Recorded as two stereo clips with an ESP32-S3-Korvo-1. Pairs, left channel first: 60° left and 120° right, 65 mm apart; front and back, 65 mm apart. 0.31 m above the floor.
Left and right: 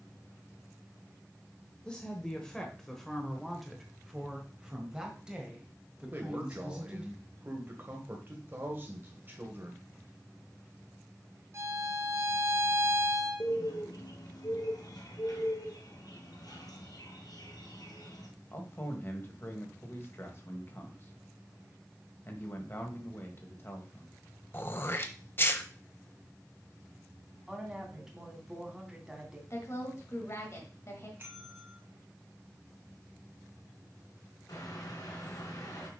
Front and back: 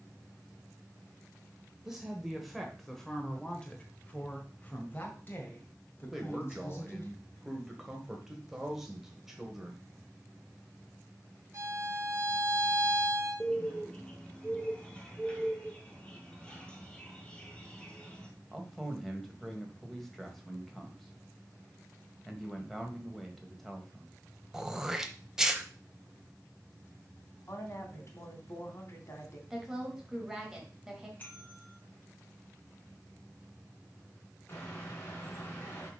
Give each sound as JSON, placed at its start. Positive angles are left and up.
{"t": 1.9, "sound": "a woman speaking", "azimuth_deg": 115, "distance_m": 1.5}
{"t": 6.1, "sound": "a man speaking", "azimuth_deg": -100, "distance_m": 1.4}
{"t": 11.5, "sound": "a violin", "azimuth_deg": -150, "distance_m": 2.0}
{"t": 13.4, "sound": "a bird", "azimuth_deg": 75, "distance_m": 1.9}
{"t": 18.5, "sound": "a man speaking", "azimuth_deg": 85, "distance_m": 1.7}
{"t": 24.5, "sound": "throat clearing", "azimuth_deg": 100, "distance_m": 0.9}
{"t": 27.5, "sound": "a woman speaking", "azimuth_deg": -40, "distance_m": 2.5}
{"t": 29.5, "sound": "a woman speaking", "azimuth_deg": 95, "distance_m": 3.0}
{"t": 31.2, "sound": "a bell", "azimuth_deg": -65, "distance_m": 2.0}
{"t": 34.5, "sound": "a bird", "azimuth_deg": 55, "distance_m": 3.0}